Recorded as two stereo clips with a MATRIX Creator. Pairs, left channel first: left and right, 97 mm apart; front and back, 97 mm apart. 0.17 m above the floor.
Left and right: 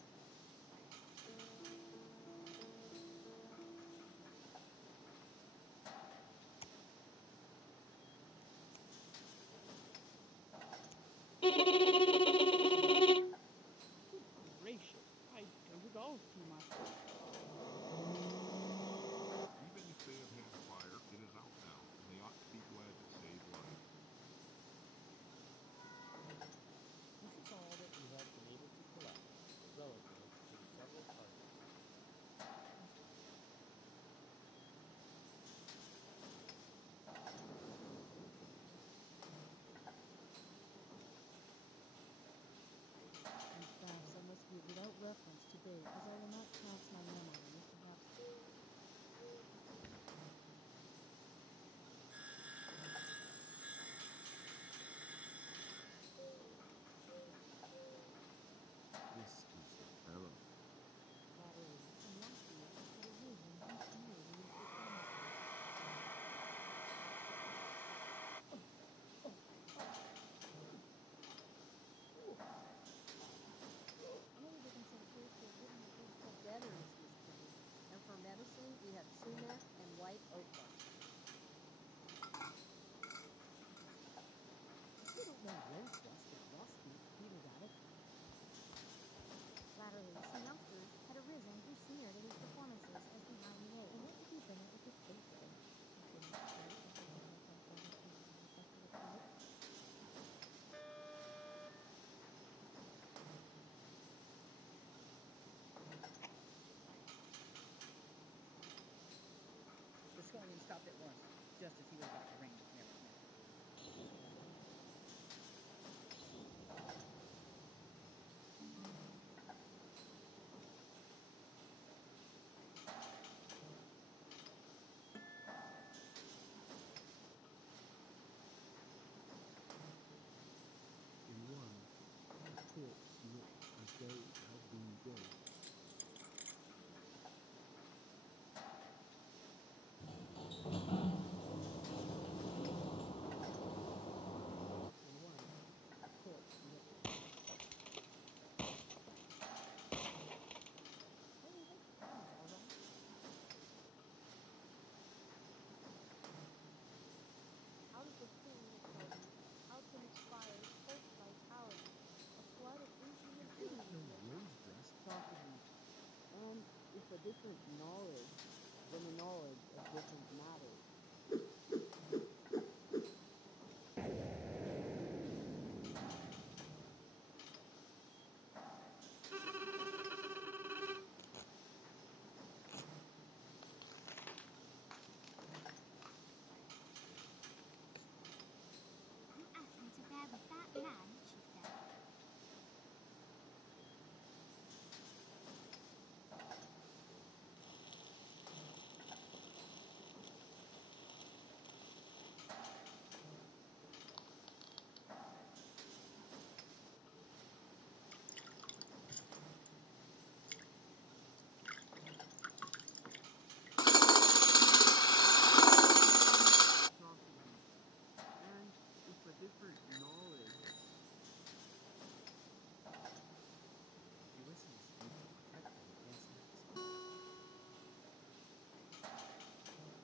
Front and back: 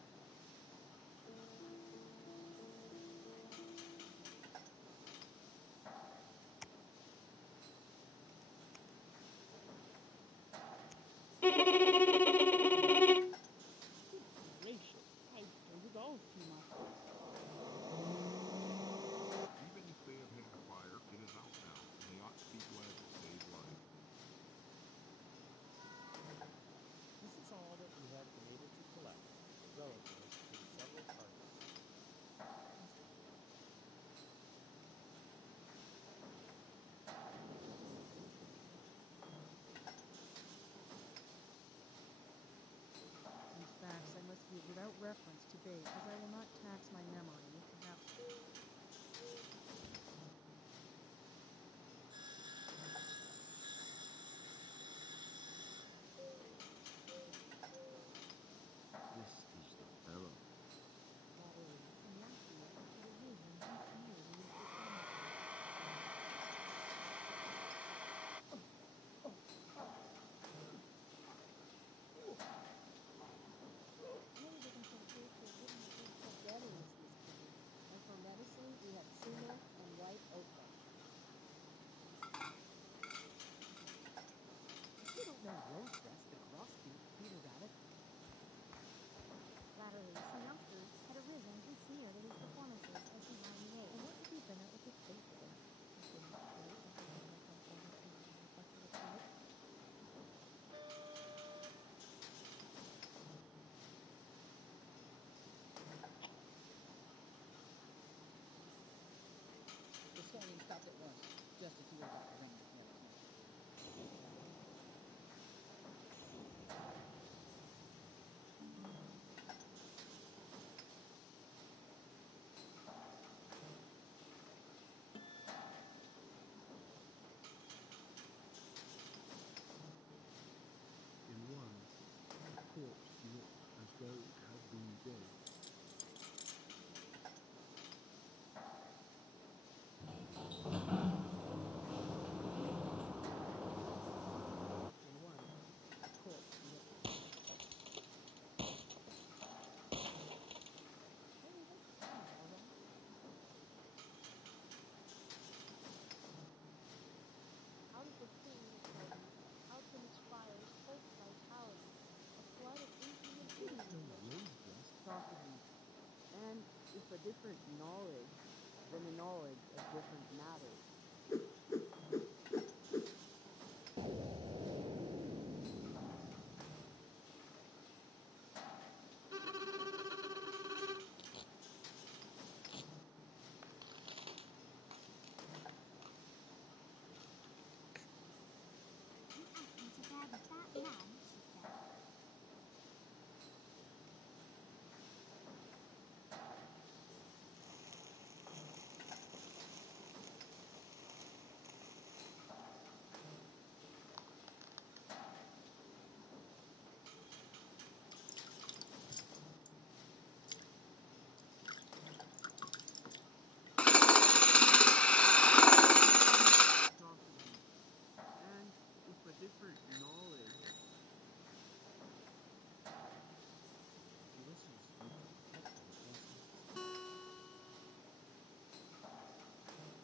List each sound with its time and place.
1.3 s a piano: 25° left
6.6 s scissors: 90° left
11.4 s a violin: 70° left
14.1 s a woman speaking: 170° right
16.7 s a blender: 135° left
19.6 s a man speaking: 35° left
25.6 s a squeak: 135° left
27.2 s a man speaking: 125° left
37.3 s an explosion: 155° left
43.5 s a woman speaking: 80° left
48.2 s a bird: 75° left
49.8 s a thud: 165° left
52.1 s sawing: 165° right
56.2 s a bird: 115° left
59.1 s a man speaking: 110° right
61.4 s a woman speaking: straight behind
64.3 s a hair dryer: 125° left
68.5 s a shout: 70° left
74.4 s a woman speaking: 140° right
76.4 s a woman speaking: 175° left
82.2 s dishes clattering: 75° left
85.0 s a man speaking: 100° left
88.3 s footsteps: 125° left; by 89.7 s 95° left
89.8 s a woman speaking: 140° left
93.9 s a woman speaking: 100° left
100.7 s an alarm: 175° left
106.2 s a rattle: 30° left
110.2 s a man speaking: 155° right
113.8 s an explosion: 65° left
118.6 s a ringtone: 175° right
125.2 s a guitar: 30° left
131.2 s a man speaking: 110° right
135.5 s keys jangling: 20° right
140.0 s a sliding door: 100° left
145.0 s a man speaking: 65° left
147.0 s breaking glass: 165° left
151.4 s a man speaking: 160° left
157.9 s a woman speaking: 140° right
163.4 s a man speaking: 175° right
165.1 s a man speaking: 110° left
171.3 s a whoosh: 50° left
174.0 s an explosion: 160° right
179.3 s a violin: 150° right
181.2 s tearing paper: 25° left
183.6 s footsteps: 110° left; by 187.8 s 170° right
187.9 s a drawer: 95° left
189.3 s a woman speaking: straight ahead
190.8 s a cowbell: 10° left
197.6 s crumpling: 120° left
204.1 s crushing: 115° left
208.1 s dripping: 15° left
213.8 s hammering: 75° left
217.0 s a man speaking: 125° right
219.7 s a bicycle bell: 135° left
224.3 s a man speaking: 155° right
226.8 s a guitar: 80° left